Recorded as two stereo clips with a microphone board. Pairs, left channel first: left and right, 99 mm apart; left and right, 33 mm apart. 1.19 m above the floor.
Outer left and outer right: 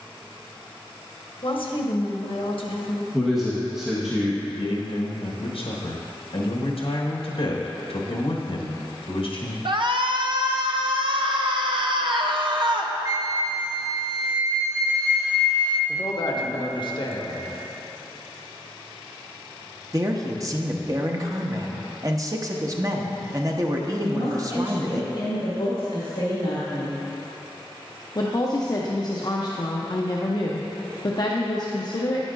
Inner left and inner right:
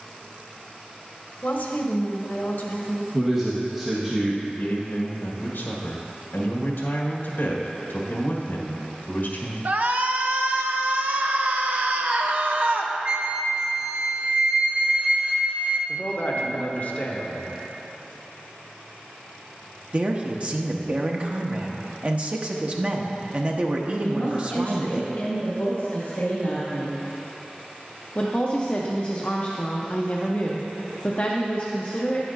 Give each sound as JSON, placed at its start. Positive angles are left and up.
{"t": 1.4, "sound": "a woman speaking", "side_deg": 65, "distance_m": 1.1}
{"t": 3.1, "sound": "a man speaking", "side_deg": -5, "distance_m": 1.1}
{"t": 4.5, "sound": "a man speaking", "side_deg": 70, "distance_m": 1.4}
{"t": 9.7, "sound": "a shout", "side_deg": -55, "distance_m": 0.7}
{"t": 13.1, "sound": "a flute", "side_deg": -40, "distance_m": 0.7}
{"t": 15.9, "sound": "a man speaking", "side_deg": 50, "distance_m": 1.0}
{"t": 19.9, "sound": "a man speaking", "side_deg": -35, "distance_m": 0.8}
{"t": 24.0, "sound": "a woman speaking", "side_deg": 65, "distance_m": 2.5}
{"t": 28.1, "sound": "a woman speaking", "side_deg": 45, "distance_m": 0.6}